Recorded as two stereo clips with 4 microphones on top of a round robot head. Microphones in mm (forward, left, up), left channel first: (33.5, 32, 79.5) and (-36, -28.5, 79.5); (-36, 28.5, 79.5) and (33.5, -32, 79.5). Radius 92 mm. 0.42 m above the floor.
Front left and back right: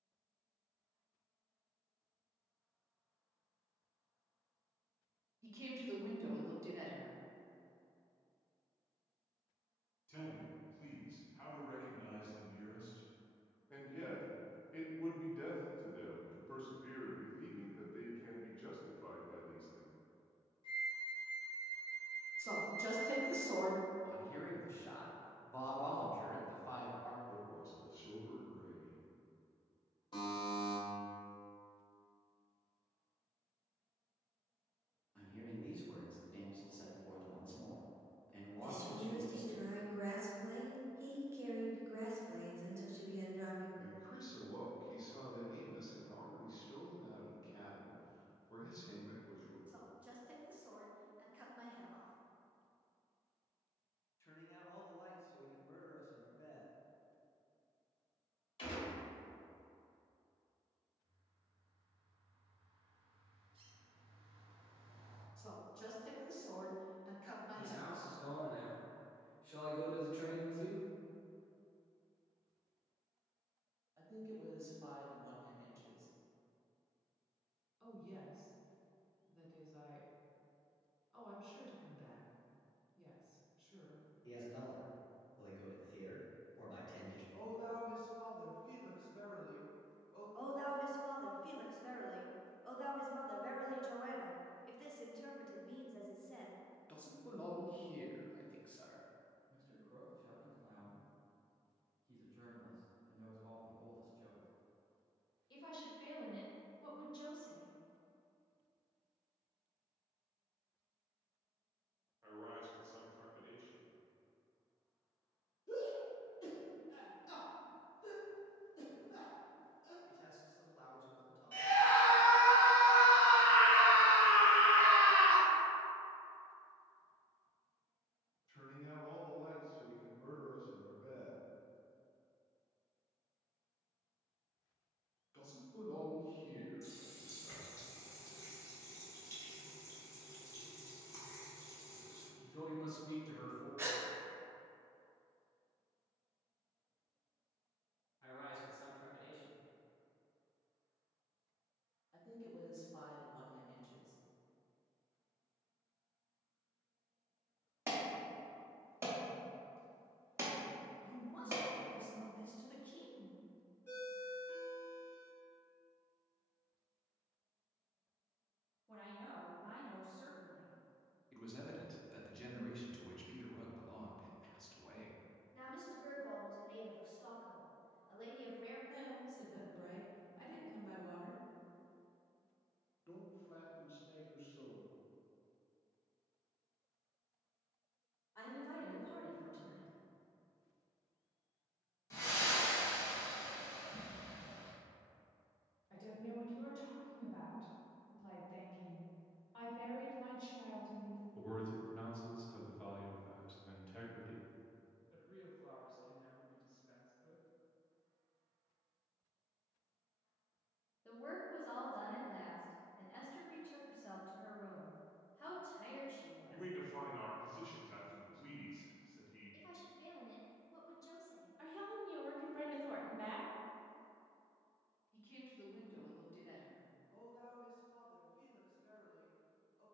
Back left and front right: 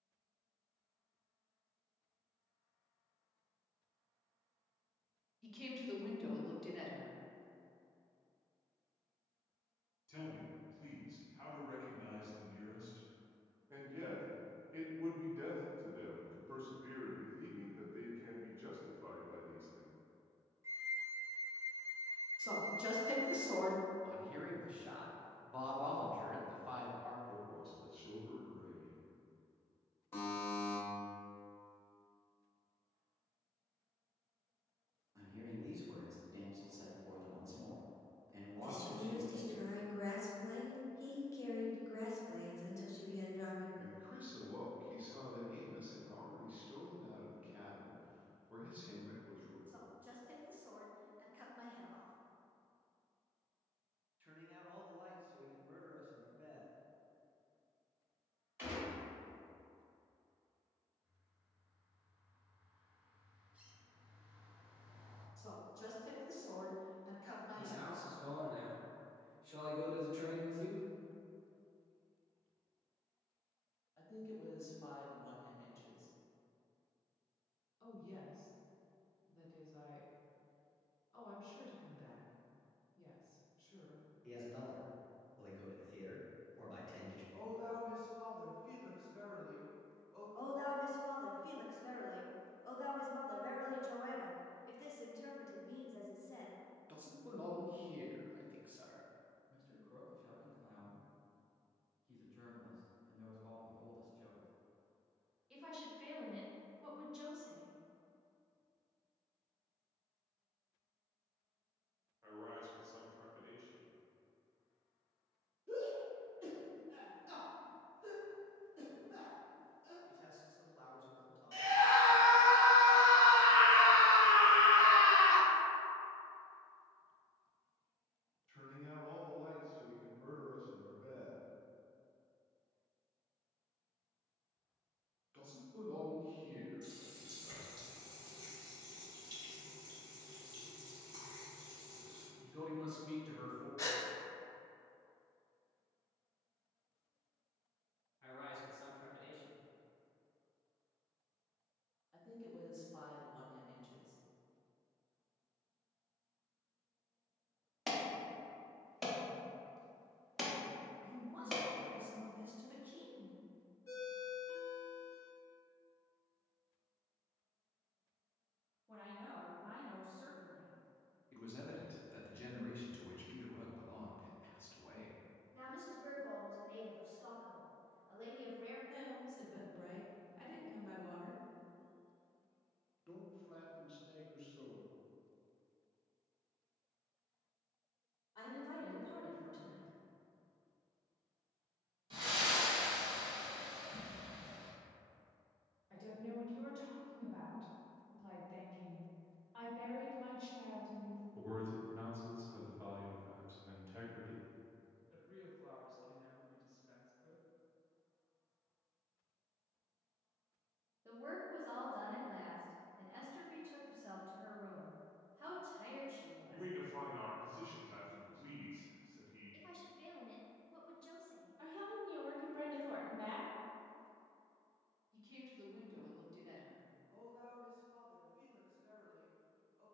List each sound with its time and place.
5.4 s a woman speaking: 130° right, 0.9 m
10.1 s a man speaking: 95° left, 1.9 m
13.7 s a man speaking: 20° right, 0.9 m
20.6 s a flute: 20° left, 0.7 m
22.4 s a woman speaking: 105° right, 0.8 m
24.0 s a man speaking: 25° left, 0.8 m
27.3 s a man speaking: 45° left, 1.1 m
30.1 s a buzzer: 75° left, 1.0 m
35.1 s a man speaking: 25° right, 1.2 m
38.6 s a woman speaking: 175° left, 0.9 m
43.8 s a man speaking: 25° left, 1.1 m
49.7 s a woman speaking: 85° right, 0.8 m
54.2 s a man speaking: 15° left, 0.8 m
58.6 s a gunshot: 30° left, 1.3 m
61.0 s a bird: 120° right, 0.5 m
65.4 s a woman speaking: 120° left, 1.3 m
67.5 s a man speaking: 30° right, 1.5 m
74.0 s a woman speaking: 175° right, 1.1 m
77.8 s a woman speaking: 130° left, 1.4 m
84.2 s a man speaking: 50° left, 1.7 m
87.3 s a woman speaking: 50° left, 1.6 m
90.3 s a woman speaking: 125° left, 0.9 m
96.9 s a man speaking: 5° right, 0.7 m
99.5 s a man speaking: 130° right, 1.3 m
105.5 s a woman speaking: 45° left, 1.1 m
112.2 s a man speaking: 85° right, 1.1 m
115.7 s a shout: 15° left, 1.2 m
120.0 s a man speaking: 90° left, 1.3 m
121.5 s a scream: 100° left, 1.8 m
128.5 s a man speaking: 60° left, 1.8 m
135.3 s a man speaking: 20° left, 1.6 m
136.8 s a running tap: 10° right, 1.1 m
142.4 s a man speaking: 35° left, 0.9 m
143.8 s a gasp: 175° left, 0.6 m
148.2 s a man speaking: 95° left, 1.8 m
152.1 s a woman speaking: 40° left, 1.5 m
157.9 s an alarm: 130° right, 0.9 m
161.0 s a man speaking: 5° right, 0.9 m
163.9 s a ringtone: 95° left, 1.0 m
168.9 s a woman speaking: 55° right, 1.4 m
171.3 s a man speaking: 120° left, 0.9 m
175.5 s a woman speaking: 25° left, 1.9 m
178.9 s a woman speaking: 55° left, 1.4 m
183.1 s a man speaking: 70° left, 0.8 m
188.3 s a woman speaking: 100° left, 1.5 m
192.1 s breathing: 15° right, 1.2 m
195.9 s a woman speaking: 60° left, 1.8 m
201.3 s a man speaking: 20° right, 0.9 m
205.1 s a woman speaking: 50° left, 1.7 m
211.1 s a woman speaking: 10° right, 0.8 m
216.5 s a man speaking: 35° right, 0.8 m
219.5 s a woman speaking: 65° left, 0.9 m
221.6 s a woman speaking: 60° right, 1.2 m
225.1 s a woman speaking: 15° right, 1.2 m
227.1 s a woman speaking: 25° left, 1.9 m